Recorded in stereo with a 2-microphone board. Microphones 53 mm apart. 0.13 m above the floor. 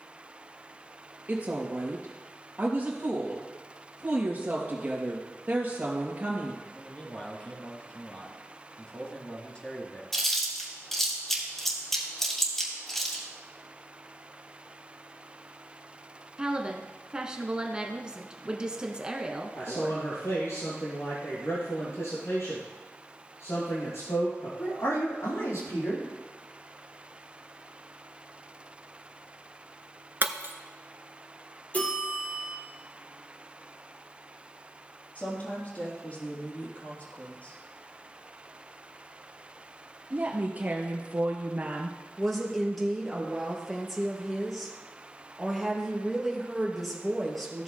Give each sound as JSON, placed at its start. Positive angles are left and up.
{"t": 1.3, "sound": "a woman speaking", "side_deg": -30, "distance_m": 2.5}
{"t": 6.7, "sound": "a man speaking", "side_deg": 20, "distance_m": 2.0}
{"t": 10.1, "sound": "chewing", "side_deg": 5, "distance_m": 3.0}
{"t": 16.4, "sound": "a woman speaking", "side_deg": -15, "distance_m": 1.1}
{"t": 19.6, "sound": "a man speaking", "side_deg": 65, "distance_m": 3.0}
{"t": 24.6, "sound": "a man speaking", "side_deg": 70, "distance_m": 4.0}
{"t": 30.2, "sound": "breaking glass", "side_deg": -40, "distance_m": 0.8}
{"t": 31.7, "sound": "a bell", "side_deg": 30, "distance_m": 4.0}
{"t": 35.1, "sound": "a woman speaking", "side_deg": 35, "distance_m": 3.5}
{"t": 40.1, "sound": "a woman speaking", "side_deg": -35, "distance_m": 2.0}
{"t": 42.2, "sound": "a woman speaking", "side_deg": 0, "distance_m": 2.5}